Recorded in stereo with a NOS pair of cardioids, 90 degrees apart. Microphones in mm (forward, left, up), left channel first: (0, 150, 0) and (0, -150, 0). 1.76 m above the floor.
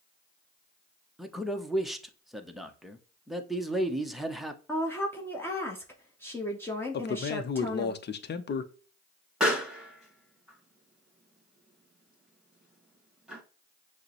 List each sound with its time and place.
1.2 s a man speaking: straight ahead, 0.7 m
4.7 s a woman speaking: 10° left, 1.0 m
6.9 s a man speaking: 40° left, 0.7 m
9.4 s a pop: straight ahead, 2.0 m